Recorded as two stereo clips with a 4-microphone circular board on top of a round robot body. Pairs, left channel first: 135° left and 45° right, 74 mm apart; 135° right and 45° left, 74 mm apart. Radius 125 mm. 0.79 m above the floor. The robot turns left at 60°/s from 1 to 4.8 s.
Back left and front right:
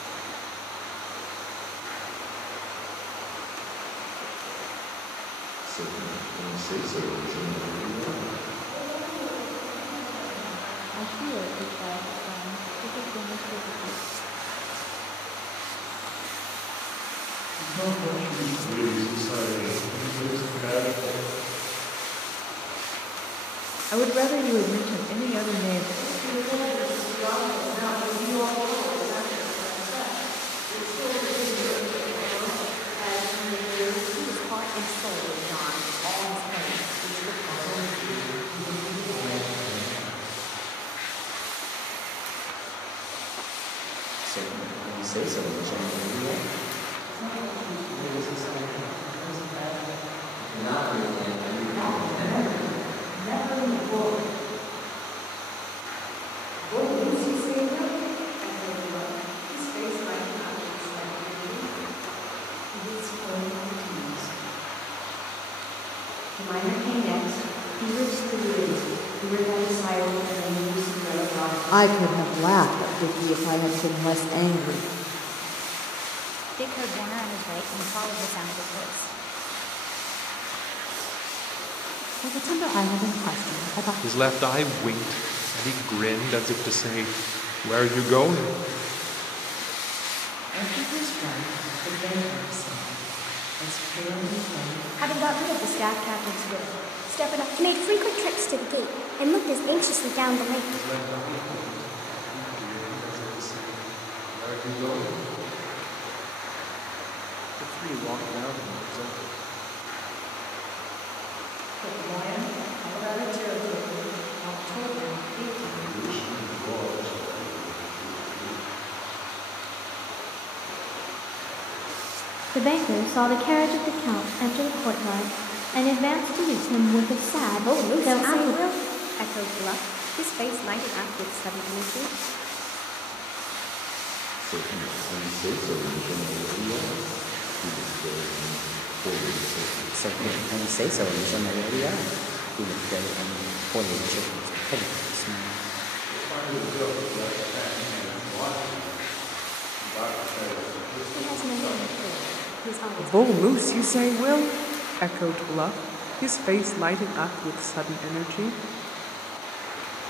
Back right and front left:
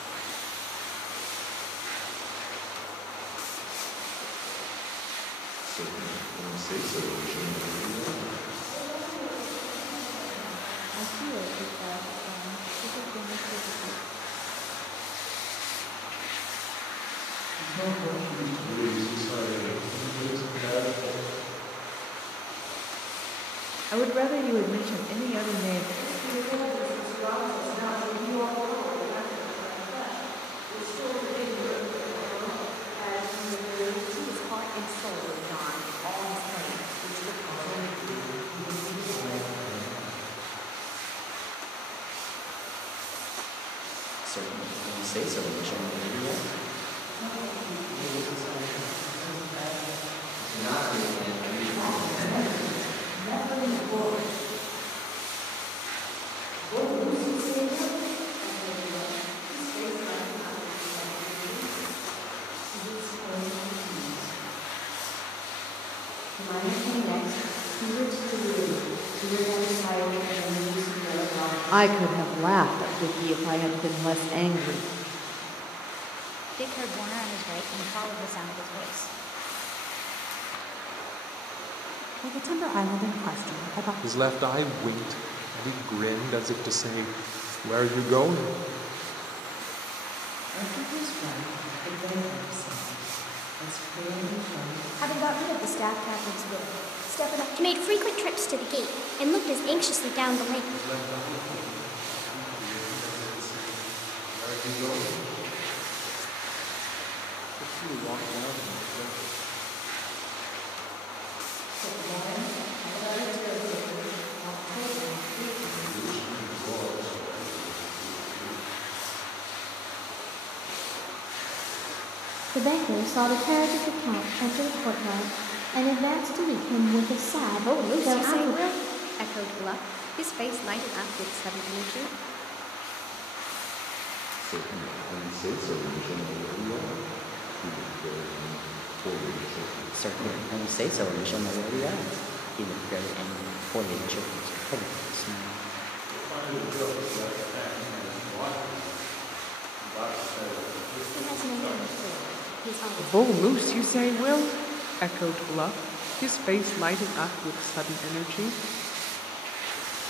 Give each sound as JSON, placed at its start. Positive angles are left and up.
{"t": 5.7, "sound": "a man speaking", "azimuth_deg": -45, "distance_m": 1.4}
{"t": 8.7, "sound": "a woman speaking", "azimuth_deg": -45, "distance_m": 3.5}
{"t": 11.0, "sound": "a woman speaking", "azimuth_deg": 60, "distance_m": 0.8}
{"t": 17.6, "sound": "a man speaking", "azimuth_deg": -150, "distance_m": 2.0}
{"t": 23.9, "sound": "a woman speaking", "azimuth_deg": 100, "distance_m": 0.7}
{"t": 25.9, "sound": "a woman speaking", "azimuth_deg": 25, "distance_m": 3.5}
{"t": 32.8, "sound": "a woman speaking", "azimuth_deg": -105, "distance_m": 3.5}
{"t": 34.2, "sound": "a woman speaking", "azimuth_deg": 0, "distance_m": 1.4}
{"t": 37.4, "sound": "a man speaking", "azimuth_deg": 35, "distance_m": 4.5}
{"t": 44.2, "sound": "a man speaking", "azimuth_deg": -50, "distance_m": 1.4}
{"t": 47.1, "sound": "a man speaking", "azimuth_deg": -5, "distance_m": 2.5}
{"t": 50.4, "sound": "a man speaking", "azimuth_deg": 125, "distance_m": 3.5}
{"t": 51.7, "sound": "a woman speaking", "azimuth_deg": 40, "distance_m": 3.5}
{"t": 56.6, "sound": "a woman speaking", "azimuth_deg": -160, "distance_m": 3.0}
{"t": 62.7, "sound": "a woman speaking", "azimuth_deg": 45, "distance_m": 3.0}
{"t": 66.4, "sound": "a woman speaking", "azimuth_deg": -150, "distance_m": 1.7}
{"t": 71.7, "sound": "a woman speaking", "azimuth_deg": 115, "distance_m": 0.6}
{"t": 76.6, "sound": "a woman speaking", "azimuth_deg": 165, "distance_m": 0.7}
{"t": 82.2, "sound": "a woman speaking", "azimuth_deg": 90, "distance_m": 0.6}
{"t": 84.0, "sound": "a man speaking", "azimuth_deg": 60, "distance_m": 0.5}
{"t": 90.5, "sound": "a woman speaking", "azimuth_deg": 50, "distance_m": 1.6}
{"t": 95.0, "sound": "a woman speaking", "azimuth_deg": -120, "distance_m": 1.2}
{"t": 97.6, "sound": "a woman speaking", "azimuth_deg": -50, "distance_m": 0.7}
{"t": 100.7, "sound": "a man speaking", "azimuth_deg": -10, "distance_m": 1.6}
{"t": 107.6, "sound": "a man speaking", "azimuth_deg": -135, "distance_m": 1.0}
{"t": 111.8, "sound": "a woman speaking", "azimuth_deg": -125, "distance_m": 2.0}
{"t": 115.9, "sound": "a man speaking", "azimuth_deg": -155, "distance_m": 2.5}
{"t": 122.5, "sound": "a woman speaking", "azimuth_deg": 65, "distance_m": 0.6}
{"t": 127.5, "sound": "a woman speaking", "azimuth_deg": 125, "distance_m": 0.7}
{"t": 134.4, "sound": "a man speaking", "azimuth_deg": -90, "distance_m": 1.0}
{"t": 139.9, "sound": "a man speaking", "azimuth_deg": -70, "distance_m": 0.9}
{"t": 146.0, "sound": "a man speaking", "azimuth_deg": 95, "distance_m": 2.0}
{"t": 151.2, "sound": "a woman speaking", "azimuth_deg": 170, "distance_m": 1.1}
{"t": 153.0, "sound": "a woman speaking", "azimuth_deg": -70, "distance_m": 0.6}